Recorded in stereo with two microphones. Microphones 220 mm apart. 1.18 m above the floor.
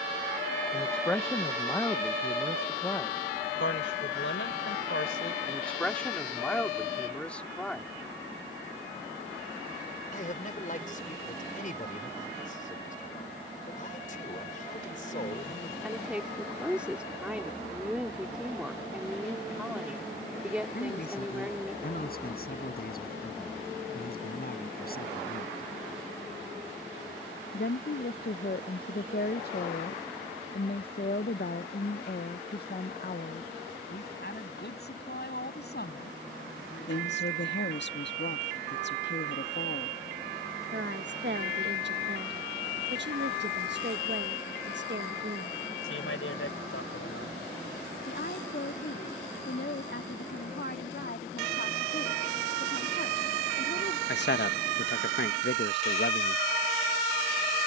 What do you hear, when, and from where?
0.7 s a man speaking: 10° left (ahead or behind)
3.6 s a woman speaking: 70° left (ahead or behind)
5.5 s a man speaking: 5° left (ahead or behind)
10.1 s a man speaking: 40° left (ahead or behind)
15.8 s a woman speaking: 5° right (ahead or behind)
20.7 s a man speaking: 45° left (ahead or behind)
27.5 s a woman speaking: 50° left (ahead or behind)
33.9 s a woman speaking: 50° left (ahead or behind)
36.9 s a woman speaking: 60° left (ahead or behind)
40.7 s a woman speaking: 55° right (ahead or behind)
45.8 s a man speaking: 90° left
48.1 s a woman speaking: 55° left (ahead or behind)
54.1 s a man speaking: 55° left (ahead or behind)